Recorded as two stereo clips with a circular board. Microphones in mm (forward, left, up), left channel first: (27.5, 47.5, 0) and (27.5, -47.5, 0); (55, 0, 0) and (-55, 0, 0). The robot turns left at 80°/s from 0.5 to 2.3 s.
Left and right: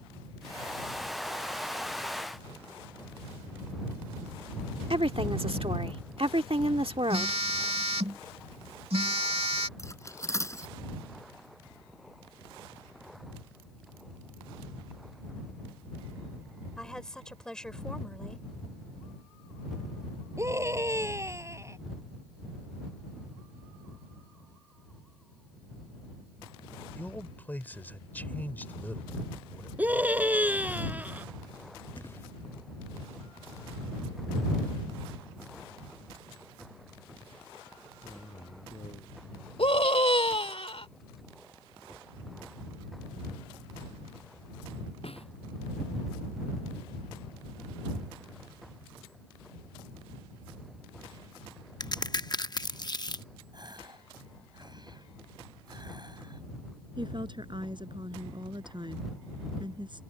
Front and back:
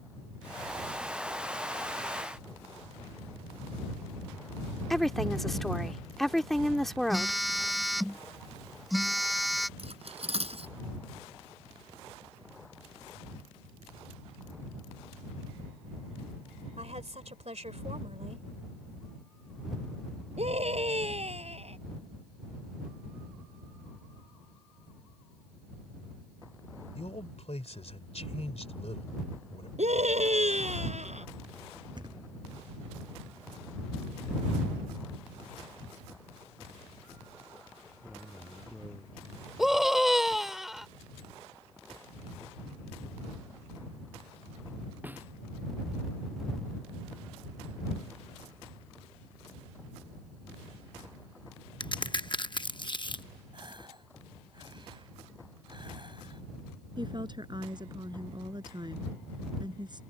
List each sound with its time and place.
4.9 s a woman speaking: 90° right
7.1 s a phone buzzing: 90° right
9.8 s cutlery clinking: 150° left
16.8 s a woman speaking: 170° left
20.4 s a scream: 155° right
26.9 s a man speaking: 15° left
29.8 s a scream: 165° right
31.9 s a thud: 130° left
38.0 s a man speaking: 80° left
39.6 s a scream: 95° left
45.0 s a snare drum: 105° left
51.8 s a crack: 45° left
53.5 s a gasp: 135° right
57.0 s a woman speaking: 130° right